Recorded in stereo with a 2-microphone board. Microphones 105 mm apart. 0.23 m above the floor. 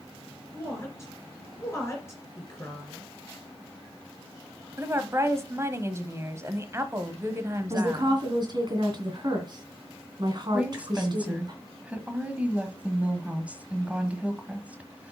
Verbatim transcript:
What? What? He cried. One of our brightest mining engineers and the apple of Guggenheim's eye. As the coffin was taken out to the hearse, my heart Frank twisted. Spencer had already left the mill house and gone to Hillcrest,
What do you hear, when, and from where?
0.5 s a woman speaking: 25° left (ahead or behind), 2.5 m
4.8 s a woman speaking: 30° right (ahead or behind), 1.1 m
7.7 s a woman speaking: 45° right (ahead or behind), 2 m
10.5 s a woman speaking: 15° right (ahead or behind), 1.3 m